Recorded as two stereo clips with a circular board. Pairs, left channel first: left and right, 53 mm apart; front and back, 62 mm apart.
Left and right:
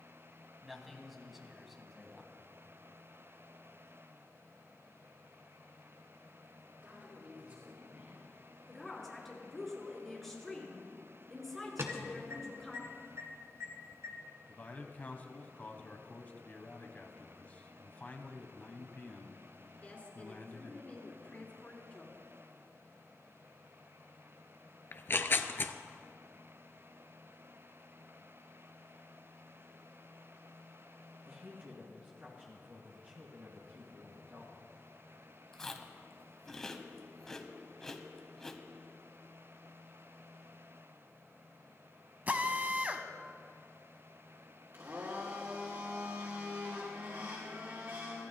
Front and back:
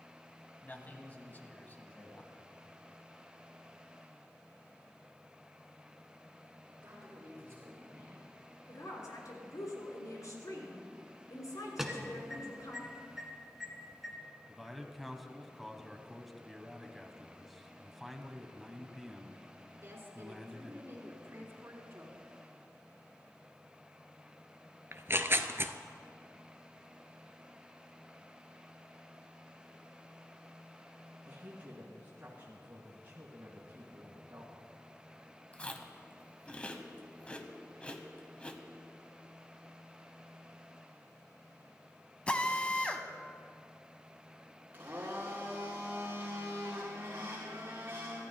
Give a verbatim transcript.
Nothing was easier since I left. The guards acted brutal in the extreme, incited to their brutal conduct. Divided councils caused our courts to be erratic after this, and finally at nine p m Yes, we landed in transport joy. The hatred of destruction for the children of the people of the dawn.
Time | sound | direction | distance
0.6 | a man speaking | 5° right | 1.6 m
6.8 | a man speaking | 130° right | 5 m
8.7 | a woman speaking | 5° left | 3.5 m
11.8 | an alarm | 95° right | 1.4 m
14.5 | a man speaking | 90° left | 1.1 m
19.8 | a woman speaking | 145° left | 3 m
24.9 | tearing paper | 130° left | 0.7 m
31.3 | a woman speaking | 130° right | 2 m
35.5 | chewing | 25° left | 0.9 m
42.3 | a drill | 55° right | 0.9 m
44.7 | a blender | 125° right | 4.5 m